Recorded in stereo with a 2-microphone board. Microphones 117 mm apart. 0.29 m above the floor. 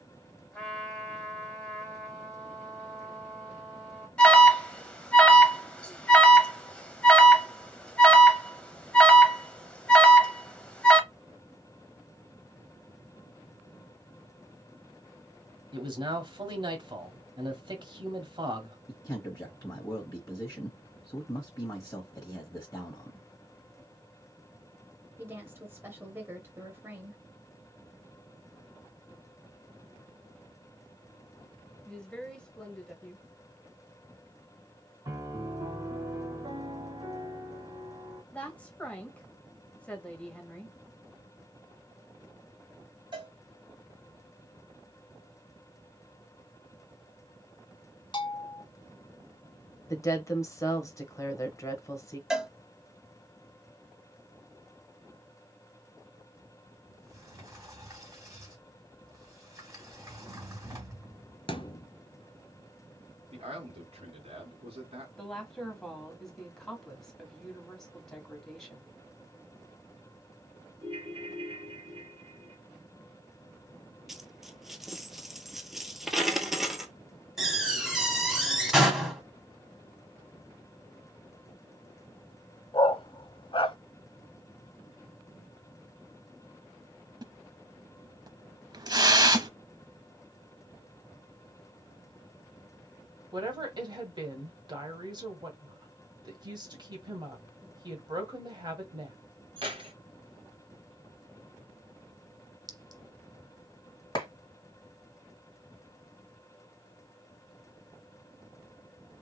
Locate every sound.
0.5 s a trumpet: 5° left (ahead or behind), 2.0 m
4.2 s an alarm: 10° left (ahead or behind), 0.9 m
15.7 s a man speaking: 45° right (ahead or behind), 1.4 m
18.9 s a man speaking: 30° left (ahead or behind), 1.3 m
25.2 s a woman speaking: 20° right (ahead or behind), 1.0 m
31.9 s a woman speaking: 10° left (ahead or behind), 1.2 m
35.0 s a piano: 35° right (ahead or behind), 1.8 m
38.3 s a woman speaking: 10° left (ahead or behind), 1.4 m
43.1 s a cowbell: 40° right (ahead or behind), 2 m
48.1 s a bell: 45° left (ahead or behind), 0.9 m
49.9 s a woman speaking: 30° left (ahead or behind), 1.1 m
52.3 s a cowbell: 5° right (ahead or behind), 0.6 m
56.9 s a sliding door: 25° right (ahead or behind), 2.5 m
61.5 s a thud: 50° left (ahead or behind), 0.6 m
63.3 s a man speaking: 55° right (ahead or behind), 2.0 m
65.2 s a woman speaking: 5° left (ahead or behind), 1.9 m
70.8 s a ringtone: 50° right (ahead or behind), 1.4 m
74.1 s a dropped coin: centre (ahead or behind), 0.6 m
77.4 s a door slam: 5° right (ahead or behind), 1.4 m
82.7 s a dog barking: 50° left (ahead or behind), 0.5 m
87.2 s a splash: 35° right (ahead or behind), 0.7 m
93.3 s a woman speaking: 40° right (ahead or behind), 1.7 m
99.6 s keys jangling: 50° right (ahead or behind), 1.4 m
102.7 s a clink: 35° right (ahead or behind), 0.6 m
104.2 s a clap: 40° left (ahead or behind), 1.8 m